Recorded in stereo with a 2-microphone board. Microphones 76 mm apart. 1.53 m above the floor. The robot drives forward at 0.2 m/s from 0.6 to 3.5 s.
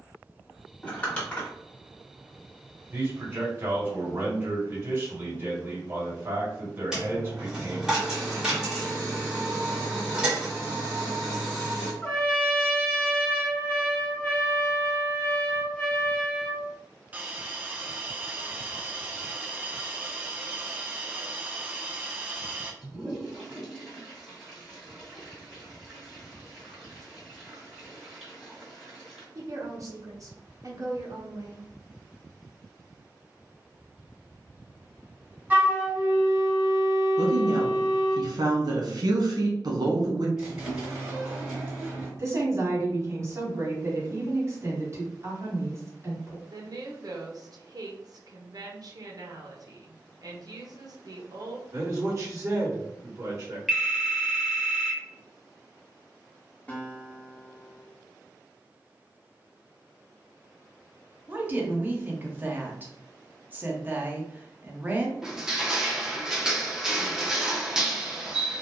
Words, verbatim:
These projectiles were rendered additionally deadly by the fact that their heads became Keep your own secrets and go your own way. Looking out, he found that a few feet below the window. This anxiety became so great that it even extended to Aramis and Paul. The new ghost hates conventionality and uses the old... That is what she said, replied Schneck. Why didn't we think of that? Said they, and ran...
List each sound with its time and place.
0.8 s crumpling: 15° left (ahead or behind), 1.4 m; by 1.5 s 20° left (ahead or behind), 1.4 m
2.9 s a man speaking: 35° right (ahead or behind), 1.5 m; by 7.9 s 30° right (ahead or behind), 1.6 m
6.9 s a dropped coin: 10° right (ahead or behind), 1.4 m
12.0 s a trumpet: 25° left (ahead or behind), 1.3 m
17.1 s a hiss: 20° right (ahead or behind), 0.6 m
22.8 s a toilet flushing: 5° right (ahead or behind), 1.8 m
29.4 s a woman speaking: 50° right (ahead or behind), 1.0 m
35.5 s a flute: 20° right (ahead or behind), 0.9 m
37.2 s a woman speaking: 65° right (ahead or behind), 1.0 m
40.4 s a squeak: 10° right (ahead or behind), 1.9 m
42.2 s a woman speaking: 35° right (ahead or behind), 1.6 m
46.5 s a woman speaking: 60° right (ahead or behind), 0.8 m
51.7 s a man speaking: 35° right (ahead or behind), 1.4 m
53.7 s a phone ringing: centre (ahead or behind), 0.8 m
56.7 s a guitar: 20° left (ahead or behind), 0.8 m
61.3 s a woman speaking: 25° right (ahead or behind), 0.8 m
65.2 s crushing: 10° right (ahead or behind), 0.6 m